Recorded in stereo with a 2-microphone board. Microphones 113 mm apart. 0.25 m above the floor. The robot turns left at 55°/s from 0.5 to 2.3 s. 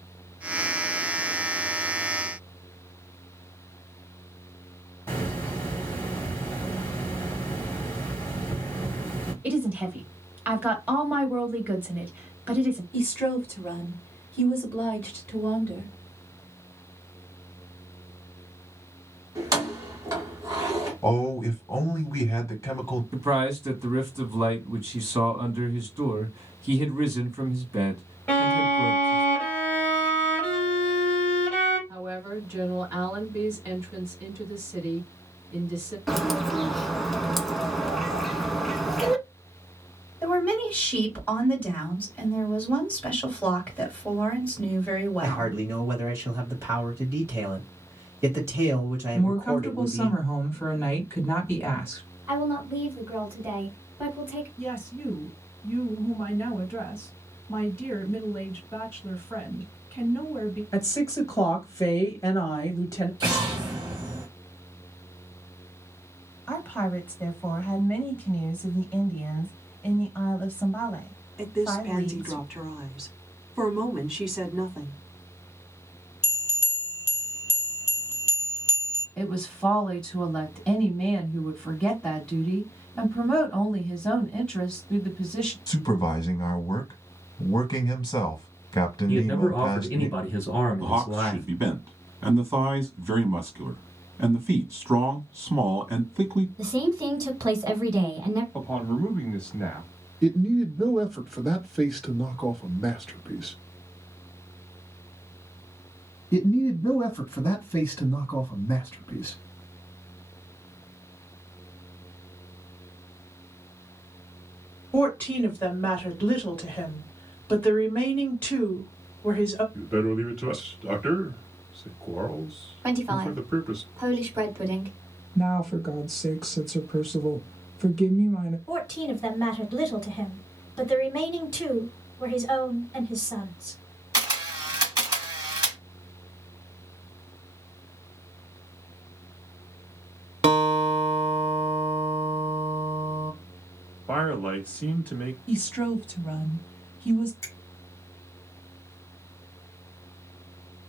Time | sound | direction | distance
5.1 | a hiss | 20° left (ahead or behind) | 1.8 m
9.4 | a woman speaking | 15° right (ahead or behind) | 1.0 m
12.9 | a woman speaking | 20° left (ahead or behind) | 1.0 m
19.4 | keys jangling | 30° right (ahead or behind) | 1.2 m
21.0 | a man speaking | 25° left (ahead or behind) | 1.3 m
23.1 | a man speaking | 25° right (ahead or behind) | 1.8 m
28.3 | a violin | 15° left (ahead or behind) | 1.1 m
31.9 | a woman speaking | 25° right (ahead or behind) | 1.8 m
36.1 | a bird | centre (ahead or behind) | 0.6 m
40.2 | a woman speaking | 15° left (ahead or behind) | 1.6 m
45.2 | a man speaking | 25° right (ahead or behind) | 1.4 m
49.1 | a woman speaking | 20° left (ahead or behind) | 1.8 m
52.3 | a woman speaking | 20° right (ahead or behind) | 1.5 m
54.6 | a woman speaking | 25° left (ahead or behind) | 1.7 m
60.7 | a woman speaking | 30° left (ahead or behind) | 1.2 m
63.2 | an explosion | 40° right (ahead or behind) | 1.2 m
66.5 | a woman speaking | 15° left (ahead or behind) | 1.0 m
71.4 | a woman speaking | 5° right (ahead or behind) | 1.5 m
76.2 | a bell | 20° right (ahead or behind) | 0.5 m
79.2 | a woman speaking | 10° left (ahead or behind) | 1.2 m
85.7 | a man speaking | 35° left (ahead or behind) | 1.2 m
89.1 | a man speaking | 25° left (ahead or behind) | 1.5 m
90.8 | a man speaking | 25° right (ahead or behind) | 1.6 m
96.6 | a woman speaking | 30° right (ahead or behind) | 1.5 m
98.5 | a man speaking | 10° left (ahead or behind) | 1.0 m
100.2 | a man speaking | centre (ahead or behind) | 1.0 m
106.3 | a man speaking | 20° left (ahead or behind) | 1.9 m
114.9 | a woman speaking | 15° left (ahead or behind) | 1.6 m
119.7 | a man speaking | 5° right (ahead or behind) | 1.4 m
122.8 | a woman speaking | 25° right (ahead or behind) | 1.7 m
125.3 | a woman speaking | 5° left (ahead or behind) | 1.2 m
128.7 | a woman speaking | 20° left (ahead or behind) | 1.8 m
134.1 | a camera shutter | 35° right (ahead or behind) | 1.3 m
140.4 | a guitar | 70° right (ahead or behind) | 0.8 m
144.1 | a man speaking | 15° left (ahead or behind) | 0.9 m
145.5 | a woman speaking | 15° left (ahead or behind) | 1.0 m
147.4 | a finger snap | 25° left (ahead or behind) | 1.1 m